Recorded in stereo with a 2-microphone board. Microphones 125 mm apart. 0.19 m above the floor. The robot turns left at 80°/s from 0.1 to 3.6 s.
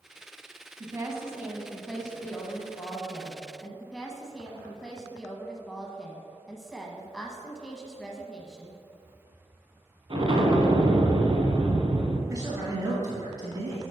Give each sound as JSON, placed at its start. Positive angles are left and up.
{"t": 0.8, "sound": "a woman speaking", "side_deg": -25, "distance_m": 1.0}
{"t": 3.8, "sound": "a woman speaking", "side_deg": 5, "distance_m": 1.0}
{"t": 10.1, "sound": "an explosion", "side_deg": -45, "distance_m": 0.8}
{"t": 12.3, "sound": "a man speaking", "side_deg": -30, "distance_m": 1.4}